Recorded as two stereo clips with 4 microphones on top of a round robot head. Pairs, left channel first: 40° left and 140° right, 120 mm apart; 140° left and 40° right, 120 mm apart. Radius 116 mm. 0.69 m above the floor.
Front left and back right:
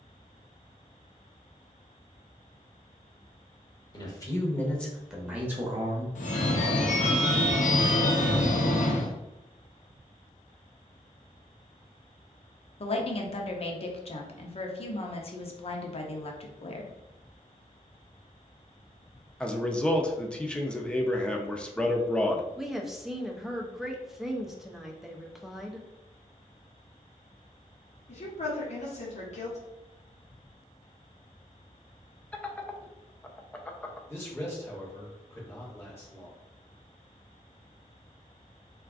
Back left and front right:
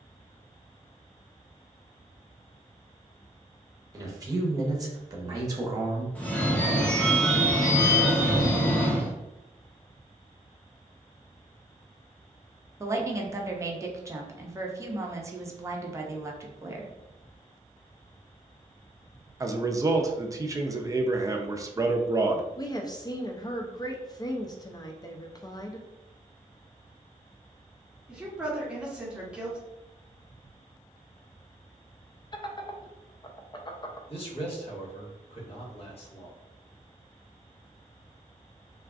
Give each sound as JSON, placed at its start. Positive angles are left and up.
{"t": 3.9, "sound": "a man speaking", "azimuth_deg": 10, "distance_m": 1.0}
{"t": 6.2, "sound": "a phone ringing", "azimuth_deg": 60, "distance_m": 0.6}
{"t": 12.8, "sound": "a woman speaking", "azimuth_deg": 20, "distance_m": 0.7}
{"t": 19.4, "sound": "a man speaking", "azimuth_deg": -30, "distance_m": 0.5}
{"t": 22.6, "sound": "a woman speaking", "azimuth_deg": 140, "distance_m": 0.5}
{"t": 28.1, "sound": "a woman speaking", "azimuth_deg": 40, "distance_m": 1.0}
{"t": 32.3, "sound": "laughter", "azimuth_deg": 115, "distance_m": 0.6}
{"t": 34.1, "sound": "a man speaking", "azimuth_deg": 110, "distance_m": 1.4}